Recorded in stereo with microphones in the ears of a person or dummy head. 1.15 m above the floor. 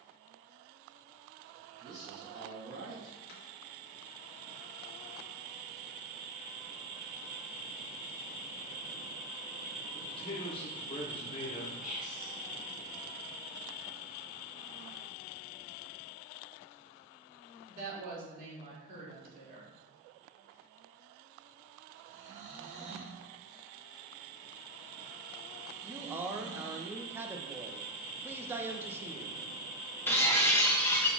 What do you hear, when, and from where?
1.8 s a man speaking: 20° right (ahead or behind), 2 m
3.3 s chopping: 60° left (ahead or behind), 1.3 m
9.9 s a man speaking: 30° left (ahead or behind), 0.9 m
11.8 s whispering: 45° left (ahead or behind), 1.0 m
17.7 s a woman speaking: 45° right (ahead or behind), 2 m
22.1 s snoring: 40° right (ahead or behind), 0.9 m
25.8 s a man speaking: 10° right (ahead or behind), 0.5 m
30.1 s breaking glass: 15° left (ahead or behind), 0.5 m